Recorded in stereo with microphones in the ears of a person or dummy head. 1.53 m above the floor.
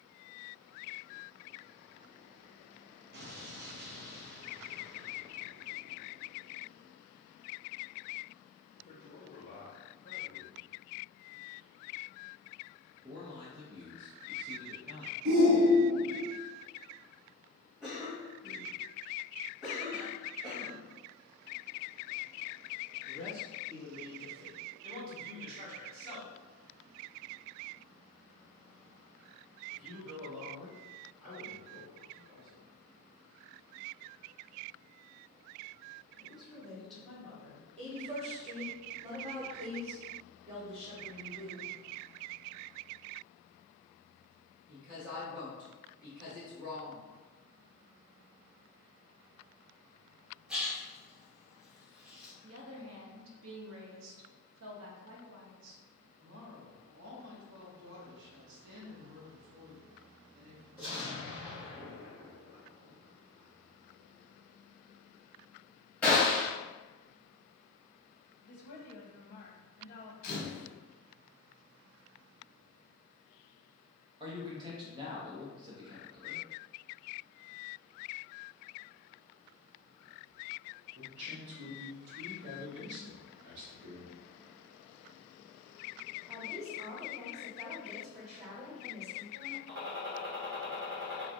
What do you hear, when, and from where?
3.1 s an explosion: 50° right (ahead or behind), 0.5 m
8.8 s a man speaking: 35° left (ahead or behind), 0.7 m
13.0 s a man speaking: 25° right (ahead or behind), 0.8 m
15.2 s a shout: 60° right (ahead or behind), 0.6 m
17.8 s a cough: centre (ahead or behind), 0.7 m
23.1 s a man speaking: 50° right (ahead or behind), 1.7 m
24.8 s a man speaking: 50° right (ahead or behind), 1.9 m
29.7 s a man speaking: centre (ahead or behind), 1.5 m
36.2 s a woman speaking: 5° left (ahead or behind), 1.1 m
37.8 s a woman speaking: 30° right (ahead or behind), 0.8 m
44.7 s a woman speaking: centre (ahead or behind), 1.7 m
50.5 s a splash: 5° right (ahead or behind), 0.8 m
52.4 s a woman speaking: 70° right (ahead or behind), 0.7 m
56.2 s a woman speaking: 60° right (ahead or behind), 0.8 m
60.8 s an explosion: 10° right (ahead or behind), 1.5 m
66.0 s a gunshot: 10° left (ahead or behind), 1.0 m
68.4 s a woman speaking: 60° left (ahead or behind), 0.8 m
70.2 s a camera shutter: 55° left (ahead or behind), 1.1 m
74.2 s a man speaking: 20° right (ahead or behind), 0.8 m
81.0 s a man speaking: 60° right (ahead or behind), 0.9 m
86.3 s a woman speaking: 40° right (ahead or behind), 0.8 m
89.7 s a gunshot: 60° right (ahead or behind), 0.8 m